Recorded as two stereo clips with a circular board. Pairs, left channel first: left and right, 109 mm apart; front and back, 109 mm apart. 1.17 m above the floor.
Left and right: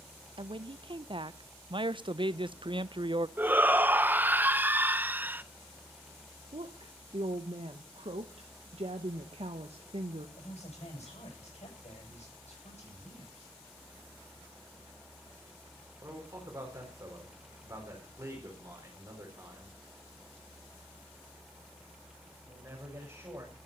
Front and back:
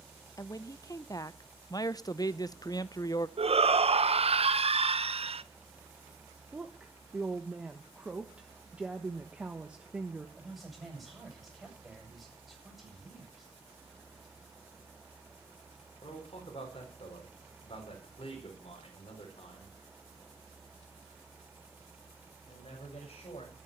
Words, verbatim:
And when he came back, Myers obeyed this peremptory order. Look, the old man croaked, jabbing a calloused finger. But no such man as Hart has kept there these twenty years. Well, we'll talk about that, Philip. About that plague of mine another time. You'll never get short.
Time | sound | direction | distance
0.4 | a woman speaking | 55° right | 0.6 m
1.7 | a man speaking | 50° right | 0.6 m
3.4 | a shout | 160° right | 0.7 m
6.5 | a woman speaking | 100° right | 1.2 m
10.4 | a man speaking | 90° left | 8 m
16.0 | a man speaking | 30° right | 4.5 m
22.5 | a man speaking | 30° right | 6.5 m